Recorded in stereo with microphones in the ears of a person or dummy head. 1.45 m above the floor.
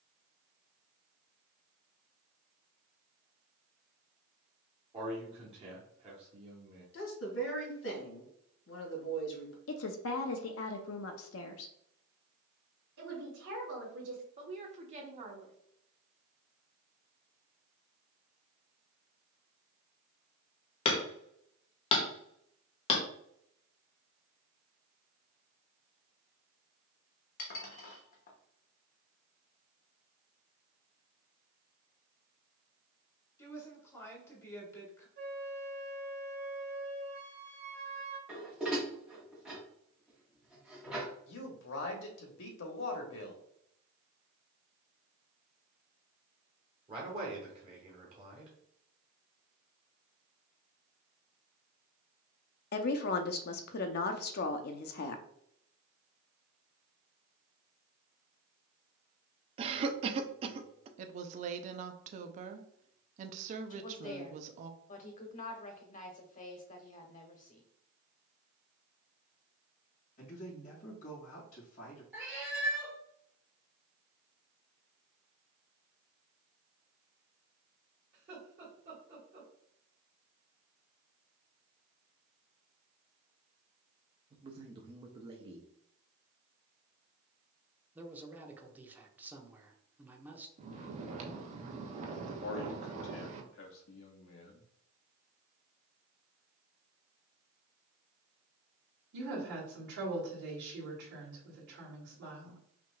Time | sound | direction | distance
4.9 | a man speaking | 35° right (ahead or behind) | 1.3 m
6.9 | a woman speaking | 75° left (ahead or behind) | 2.5 m
9.7 | a woman speaking | 85° left | 0.6 m
13.0 | a woman speaking | 75° right (ahead or behind) | 2.0 m
14.4 | a woman speaking | 40° right (ahead or behind) | 1.1 m
20.9 | hammering | 40° left (ahead or behind) | 0.8 m
27.4 | dishes clattering | 45° left (ahead or behind) | 1.0 m
33.4 | a woman speaking | 20° left (ahead or behind) | 1.7 m
35.2 | a flute | 50° right (ahead or behind) | 0.7 m
38.3 | dishes clattering | 5° right (ahead or behind) | 0.9 m
41.3 | a man speaking | 70° left (ahead or behind) | 1.2 m
46.9 | a man speaking | 35° right (ahead or behind) | 1.5 m
52.7 | a woman speaking | 55° left (ahead or behind) | 0.6 m
59.6 | a cough | 30° right (ahead or behind) | 0.6 m
61.0 | a woman speaking | 40° right (ahead or behind) | 0.5 m
63.7 | a woman speaking | 40° left (ahead or behind) | 1.0 m
70.2 | a man speaking | 50° left (ahead or behind) | 2.5 m
72.1 | a cat meowing | 10° right (ahead or behind) | 1.4 m
78.1 | laughter | 50° right (ahead or behind) | 1.9 m
84.3 | a man speaking | 30° right (ahead or behind) | 0.6 m
88.0 | a man speaking | 5° right (ahead or behind) | 0.8 m
90.6 | snoring | 35° right (ahead or behind) | 0.9 m
92.4 | a man speaking | 75° left (ahead or behind) | 1.0 m
99.1 | a woman speaking | 80° right | 2.0 m